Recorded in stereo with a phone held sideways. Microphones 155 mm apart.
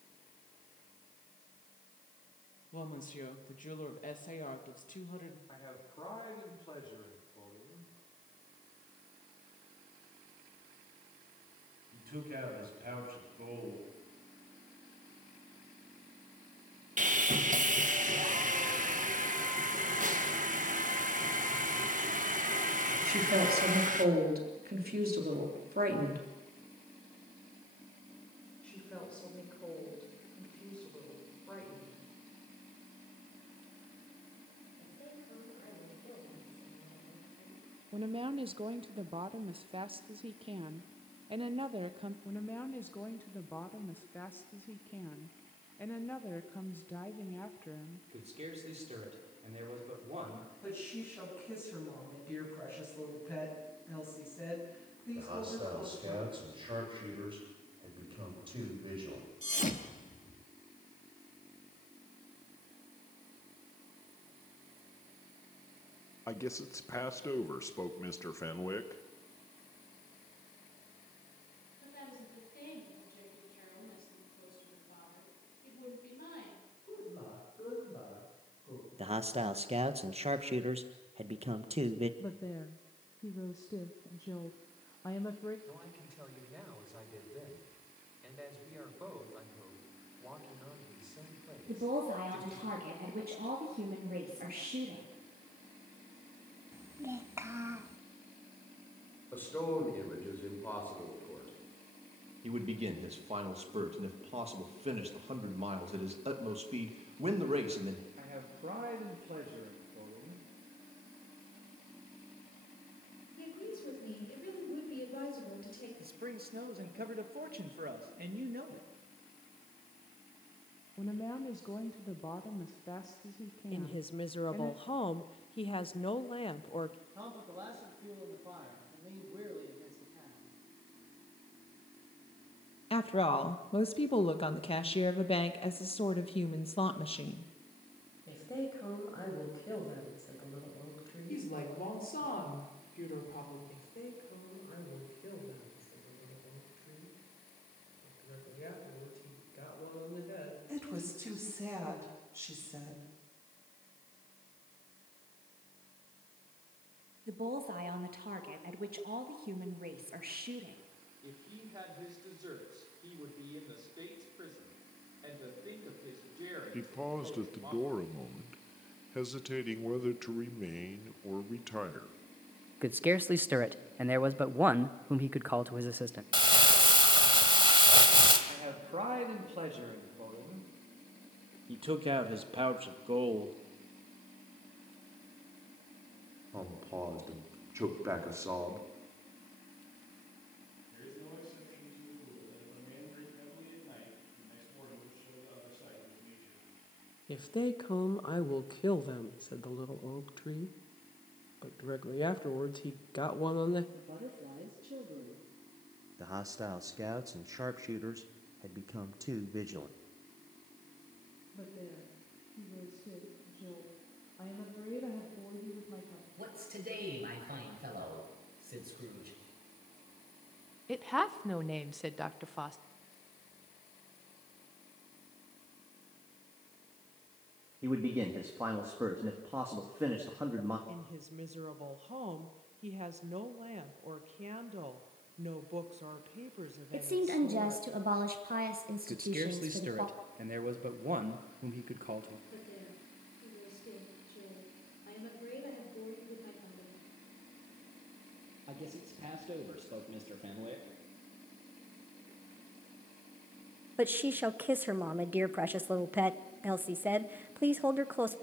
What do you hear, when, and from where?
2.7 s a woman speaking: 60° left (ahead or behind), 2.5 m
5.5 s a man speaking: 30° left (ahead or behind), 4 m
11.9 s a man speaking: 75° right (ahead or behind), 7.5 m
17.0 s sawing: 55° right (ahead or behind), 1.3 m
23.1 s a woman speaking: 80° right, 3 m
28.6 s a woman speaking: 5° left (ahead or behind), 7 m
34.8 s a woman speaking: 55° left (ahead or behind), 9.5 m
37.9 s a woman speaking: 35° right (ahead or behind), 0.9 m
42.2 s a woman speaking: 15° left (ahead or behind), 1.2 m
48.1 s a man speaking: 45° right (ahead or behind), 5.5 m
50.6 s a woman speaking: 15° left (ahead or behind), 9 m
55.1 s a man speaking: 35° right (ahead or behind), 8 m
59.4 s a thud: 55° left (ahead or behind), 1.4 m
66.3 s a man speaking: 20° left (ahead or behind), 1.3 m
71.8 s a woman speaking: 75° left (ahead or behind), 9.5 m
76.8 s a man speaking: 35° left (ahead or behind), 8 m
79.0 s a man speaking: 40° right (ahead or behind), 1.3 m
82.2 s a woman speaking: 20° left (ahead or behind), 1.0 m
85.7 s a man speaking: 10° right (ahead or behind), 7 m
91.7 s a woman speaking: 80° right, 3 m
96.7 s a child speaking: 15° right (ahead or behind), 1.2 m
99.3 s a man speaking: 15° left (ahead or behind), 5.5 m
102.4 s a man speaking: 45° right (ahead or behind), 2.5 m
108.2 s a man speaking: 70° right (ahead or behind), 2 m
113.4 s a woman speaking: 80° left, 6.5 m
116.0 s a man speaking: 80° right, 2.5 m
121.0 s a woman speaking: 25° left (ahead or behind), 1.3 m
123.7 s a woman speaking: 35° left (ahead or behind), 0.9 m
127.2 s a man speaking: 20° right (ahead or behind), 3.5 m
132.9 s a woman speaking: 40° left (ahead or behind), 1.3 m
138.3 s a woman speaking: 25° left (ahead or behind), 7 m
141.3 s a woman speaking: 75° left (ahead or behind), 4 m
143.7 s a woman speaking: 90° left, 6 m
150.7 s a woman speaking: 15° right (ahead or behind), 6 m
157.3 s a woman speaking: 75° right (ahead or behind), 2.5 m
161.2 s a woman speaking: 25° right (ahead or behind), 4.5 m
166.7 s a man speaking: centre (ahead or behind), 1.0 m
172.8 s a man speaking: 10° right (ahead or behind), 0.7 m
176.3 s crumpling: 30° right (ahead or behind), 1.7 m
178.5 s a man speaking: 45° right (ahead or behind), 3.5 m
181.7 s a man speaking: 35° right (ahead or behind), 1.6 m
186.5 s a man speaking: 20° right (ahead or behind), 2.5 m
190.9 s a man speaking: 25° left (ahead or behind), 9.5 m
197.3 s a woman speaking: 30° left (ahead or behind), 1.0 m
203.9 s a woman speaking: 70° right (ahead or behind), 2.5 m
206.2 s a man speaking: 20° right (ahead or behind), 0.9 m
211.5 s a woman speaking: 20° left (ahead or behind), 3 m
216.4 s a man speaking: 80° right, 6 m
220.9 s a woman speaking: centre (ahead or behind), 0.9 m
227.8 s a man speaking: 15° right (ahead or behind), 1.9 m
230.9 s a woman speaking: 45° right (ahead or behind), 1.5 m
236.9 s a woman speaking: 75° right (ahead or behind), 1.2 m
239.1 s a man speaking: 60° right (ahead or behind), 1.6 m
242.5 s a woman speaking: 85° left, 5 m
248.7 s a man speaking: 45° right (ahead or behind), 1.8 m
254.0 s a woman speaking: 10° right (ahead or behind), 0.9 m